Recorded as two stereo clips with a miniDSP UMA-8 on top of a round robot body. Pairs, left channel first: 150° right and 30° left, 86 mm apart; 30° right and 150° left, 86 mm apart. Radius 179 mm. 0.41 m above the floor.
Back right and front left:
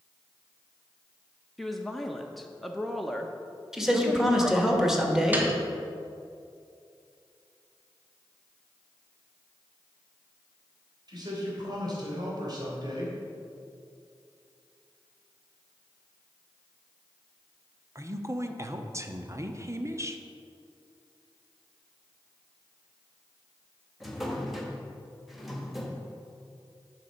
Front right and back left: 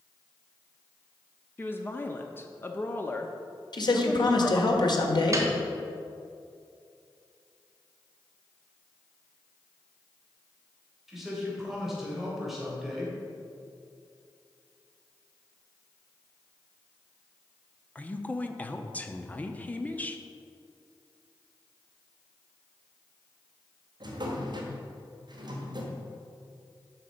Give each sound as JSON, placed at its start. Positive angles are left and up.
{"t": 1.6, "sound": "a woman speaking", "azimuth_deg": -65, "distance_m": 1.0}
{"t": 3.7, "sound": "a man speaking", "azimuth_deg": -55, "distance_m": 1.7}
{"t": 5.3, "sound": "a piano", "azimuth_deg": 95, "distance_m": 1.3}
{"t": 11.1, "sound": "a man speaking", "azimuth_deg": 65, "distance_m": 3.0}
{"t": 17.9, "sound": "a woman speaking", "azimuth_deg": 25, "distance_m": 1.0}
{"t": 24.0, "sound": "a drawer", "azimuth_deg": 120, "distance_m": 1.6}